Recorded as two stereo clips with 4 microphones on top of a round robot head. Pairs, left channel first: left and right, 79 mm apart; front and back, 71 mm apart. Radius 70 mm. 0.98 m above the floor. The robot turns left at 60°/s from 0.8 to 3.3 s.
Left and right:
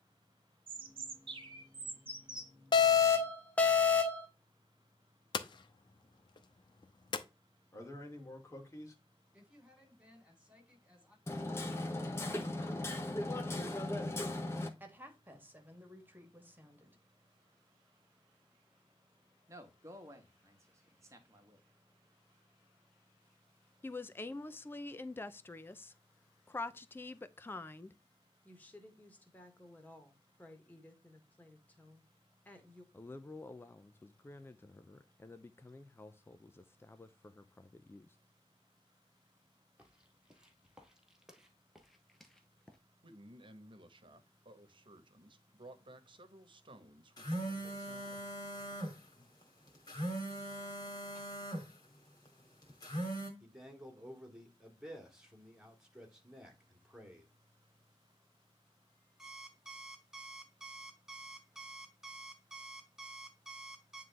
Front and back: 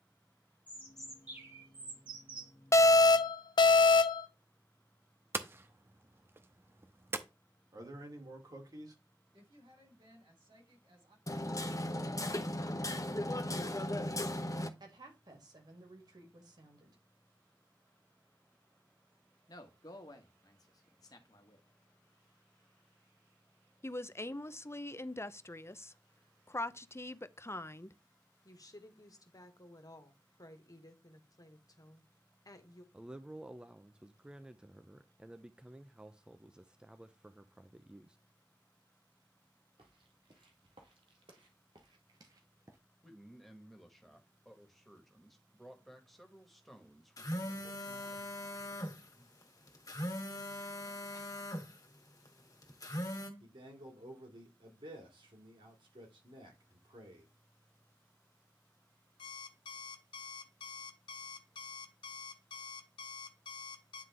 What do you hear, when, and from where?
0.7 s a bird: 80° right, 1.2 m; by 2.5 s straight behind, 1.2 m
2.7 s an alarm: 50° left, 0.8 m; by 4.3 s 15° left, 0.8 m
5.3 s hammering: 120° left, 0.8 m
7.7 s a man speaking: 145° left, 2.5 m
9.3 s a woman speaking: 170° right, 4 m
11.3 s hammering: 35° left, 1.0 m
14.8 s a woman speaking: 155° right, 2 m
19.5 s a man speaking: 35° right, 1.3 m
23.8 s a woman speaking: 35° left, 0.6 m
28.4 s a woman speaking: 20° left, 1.6 m
32.9 s a man speaking: 110° left, 0.7 m
39.8 s footsteps: 165° right, 2.5 m; by 42.8 s 160° left, 1.0 m
43.0 s a man speaking: 90° right, 1.2 m
47.2 s a phone buzzing: 35° left, 1.7 m
53.4 s a man speaking: 170° right, 2.5 m
59.2 s an alarm clock: 5° right, 0.6 m